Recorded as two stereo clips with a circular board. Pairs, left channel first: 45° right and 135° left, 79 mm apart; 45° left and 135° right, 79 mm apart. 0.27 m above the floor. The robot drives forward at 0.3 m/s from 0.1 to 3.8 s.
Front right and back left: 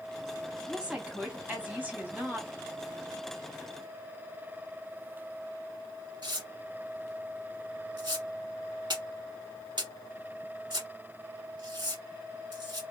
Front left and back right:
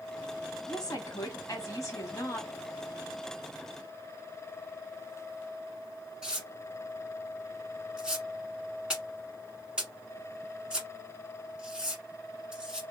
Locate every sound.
0.7 s a woman speaking: 60° left, 2 m; by 2.5 s 80° left, 1.9 m
6.2 s tearing paper: 145° left, 1.4 m